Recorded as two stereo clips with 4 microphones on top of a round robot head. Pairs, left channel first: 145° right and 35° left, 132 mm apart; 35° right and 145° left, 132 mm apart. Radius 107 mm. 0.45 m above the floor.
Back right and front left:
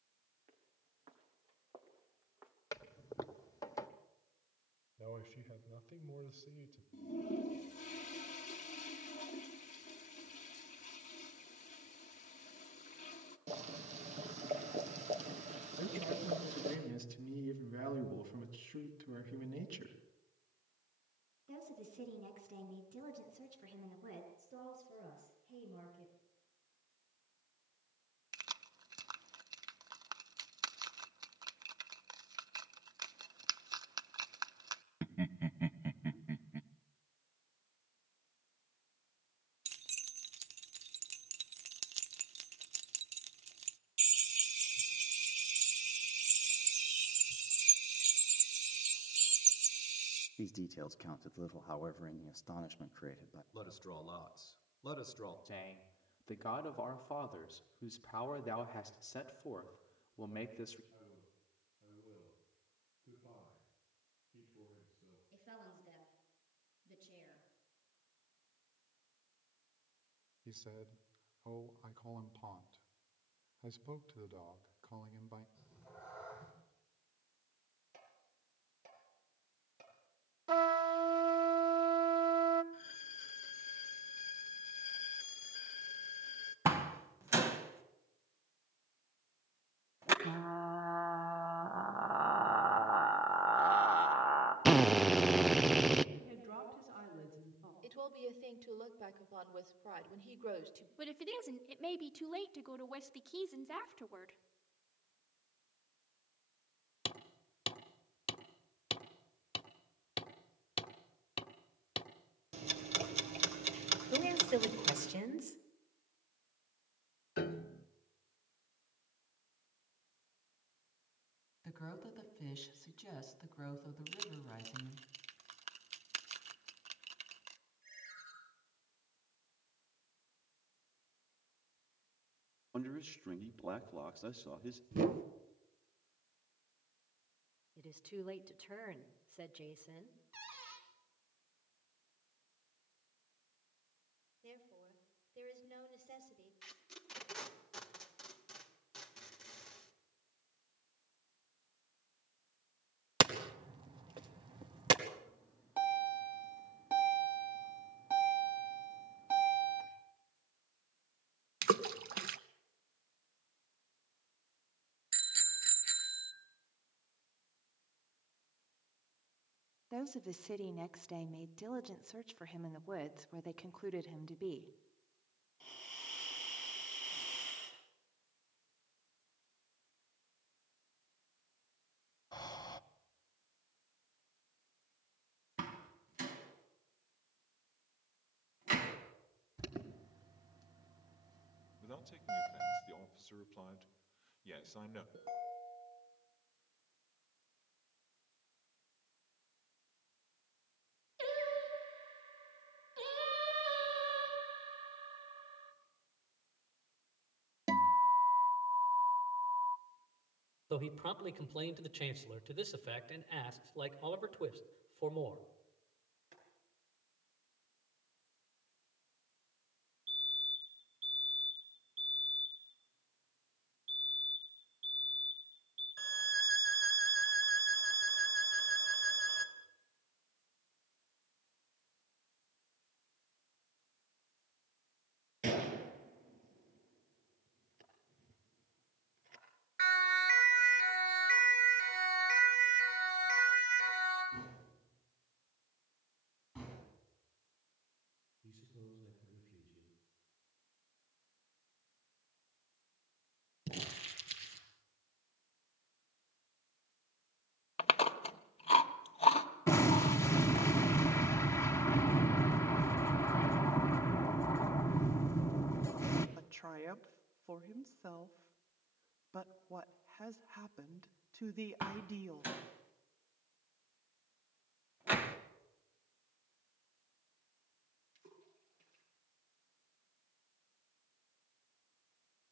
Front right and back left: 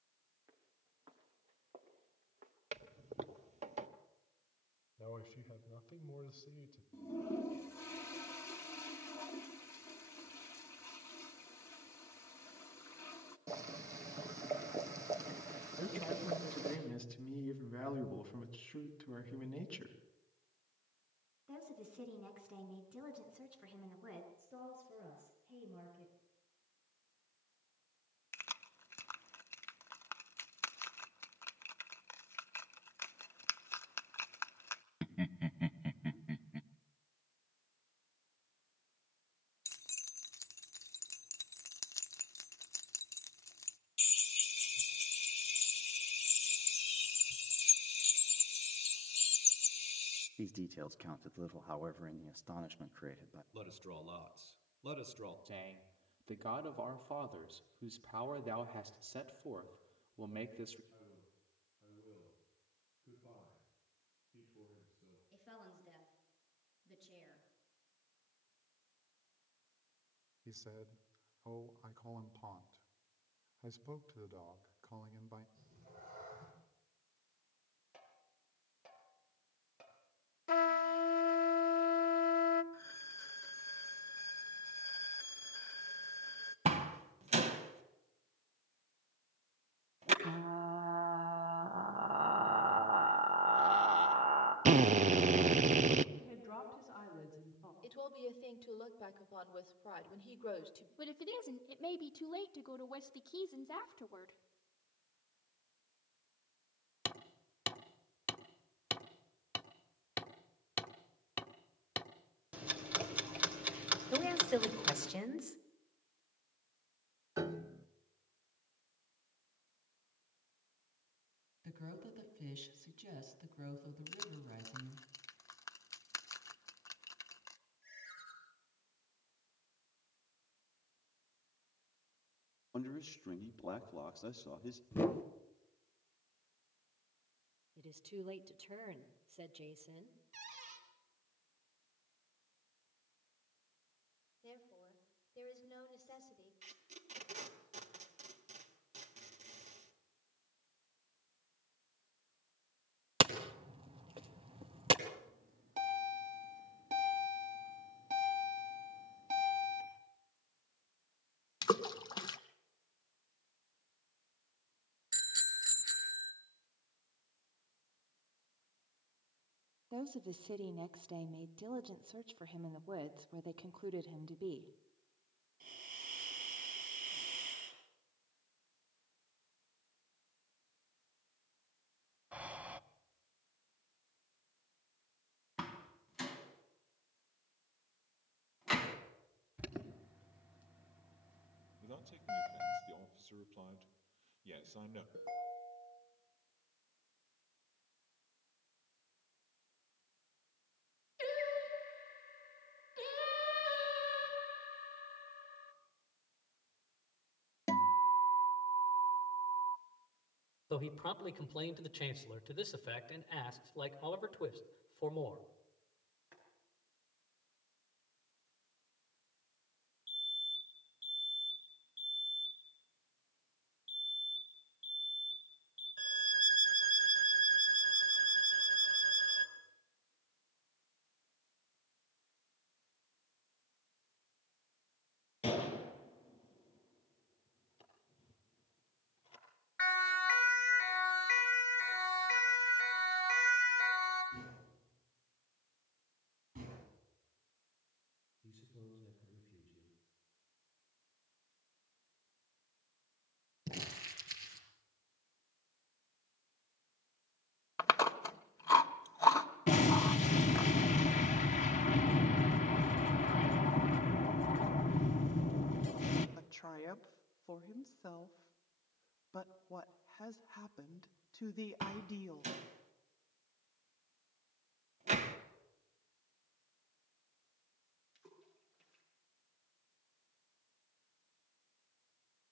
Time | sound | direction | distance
0.5 | footsteps | 75° left | 3 m
2.7 | a toilet flushing | 155° left | 1.4 m
5.0 | a man speaking | 10° left | 2.5 m
6.9 | a toilet flushing | 105° right | 1.0 m
13.5 | boiling | 75° left | 3.5 m
15.8 | a man speaking | 45° left | 4.5 m
21.5 | a woman speaking | 60° left | 7.5 m
24.4 | a woman speaking | 65° left | 9 m
28.3 | keys jangling | 15° left | 0.7 m
35.0 | laughter | 75° left | 0.8 m
39.6 | keys jangling | 25° left | 0.6 m
44.0 | a drill | 5° left | 1.6 m
50.4 | a man speaking | 160° right | 0.8 m
53.5 | a man speaking | 160° left | 2.5 m
55.5 | a man speaking | 160° left | 1.4 m
60.9 | a man speaking | 70° left | 8.5 m
65.3 | a woman speaking | 55° left | 8.5 m
70.5 | a man speaking | 80° left | 1.6 m
75.5 | a cat meowing | 120° left | 5.5 m
77.9 | tapping | 60° left | 5 m
80.5 | a trumpet | 20° right | 0.7 m
82.7 | a violin | 110° right | 0.7 m
86.7 | a door slam | 105° left | 2.5 m
90.2 | frying | 110° left | 2.5 m
94.7 | a drill | 125° left | 0.7 m
96.2 | a woman speaking | 25° left | 4 m
97.8 | a woman speaking | 10° left | 2 m
101.0 | a woman speaking | 55° right | 1.4 m
107.0 | hammering | 110° right | 1.6 m
112.5 | ticking | 65° left | 2.5 m
114.1 | a woman speaking | 60° left | 2.5 m
117.4 | a piano | 145° right | 1.0 m
121.6 | a woman speaking | 130° left | 4.5 m
124.1 | keys jangling | 25° left | 0.8 m
127.8 | a ringtone | 45° left | 10 m
132.7 | a man speaking | 25° right | 1.3 m
134.9 | a whoosh | 35° left | 1.5 m
137.8 | a woman speaking | 115° left | 1.7 m
140.3 | a cupboard door | 110° left | 3.5 m
144.4 | a woman speaking | 25° left | 3.5 m
146.6 | tape being pulled | 130° left | 2 m
153.2 | hammering | 90° left | 1.2 m
155.2 | a bell | 115° left | 4 m
161.6 | a splash | 25° left | 0.7 m
165.1 | a bicycle bell | 85° left | 2.5 m
169.9 | a woman speaking | 120° left | 1.0 m
175.6 | a hiss | 130° left | 5 m
182.3 | breathing | 145° right | 0.9 m
185.6 | a door slam | 55° left | 3.5 m
189.6 | an alarm | 70° left | 2.5 m
191.8 | a man speaking | 125° left | 2 m
195.1 | a ringtone | 85° left | 4 m
201.2 | singing | 15° right | 1.6 m
207.7 | a guitar | 5° left | 1.5 m
210.7 | a man speaking | 10° left | 2.5 m
216.3 | boiling | 65° left | 8 m
220.1 | a fire alarm | 55° left | 10 m
226.0 | a violin | 130° left | 4 m
235.4 | a gunshot | 10° left | 4.5 m
239.8 | a siren | 40° left | 6 m
244.3 | knocking | 120° left | 9.5 m
248.4 | a man speaking | 35° left | 8 m
253.7 | crumpling | 80° left | 6 m
257.8 | chewing | 100° right | 1.0 m
259.7 | an explosion | 75° right | 0.8 m
266.4 | a woman speaking | 10° right | 1.2 m
271.8 | a door slam | 115° left | 2 m
278.1 | a splash | 60° left | 8.5 m